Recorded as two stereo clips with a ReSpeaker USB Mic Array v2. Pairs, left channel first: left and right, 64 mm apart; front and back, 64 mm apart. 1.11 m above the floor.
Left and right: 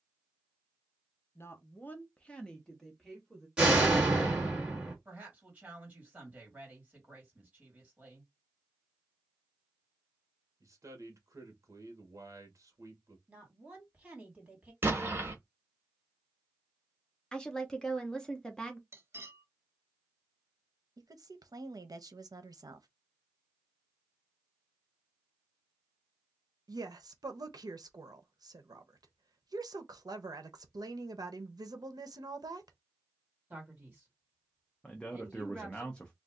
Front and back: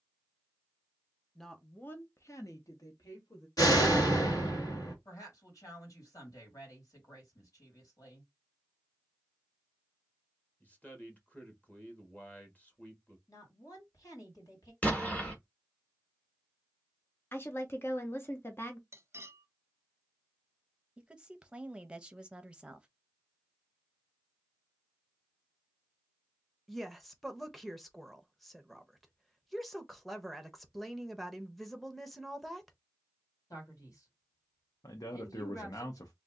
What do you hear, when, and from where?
1.4 s a woman speaking: 90° left, 0.6 m; by 3.5 s straight ahead, 1.5 m
3.6 s a door slam: 15° right, 1.6 m
5.0 s a woman speaking: 25° right, 2.0 m
10.6 s a man speaking: 65° right, 1.2 m
13.3 s a woman speaking: 20° right, 2.0 m
14.8 s an explosion: 55° right, 1.1 m
17.3 s a woman speaking: 20° left, 0.8 m
18.9 s cutlery clinking: 135° right, 0.5 m
21.0 s a woman speaking: 105° right, 0.7 m
26.7 s a woman speaking: 90° right, 0.7 m
33.5 s a man speaking: 30° right, 1.9 m
34.8 s a man speaking: 15° left, 0.6 m